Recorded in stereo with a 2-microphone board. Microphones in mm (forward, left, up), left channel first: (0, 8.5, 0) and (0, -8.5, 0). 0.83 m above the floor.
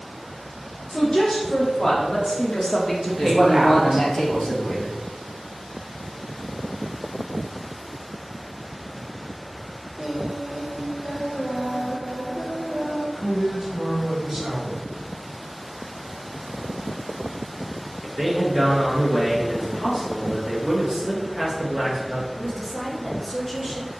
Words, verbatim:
So just for fun, let's think of something to pay There's one out. on that table separated. If they had gone on the way, it is possible that they would have slipped past the blacks without. It was decided that the searchers should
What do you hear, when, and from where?
0.9 s a woman speaking: 65° left (ahead or behind), 1.2 m; by 4.1 s 40° right (ahead or behind), 0.9 m
3.2 s a man speaking: 40° left (ahead or behind), 0.9 m
10.0 s singing: 50° right (ahead or behind), 0.7 m
13.1 s a man speaking: 35° right (ahead or behind), 1.7 m
18.0 s a man speaking: 35° right (ahead or behind), 1.0 m
22.4 s a woman speaking: 10° left (ahead or behind), 0.8 m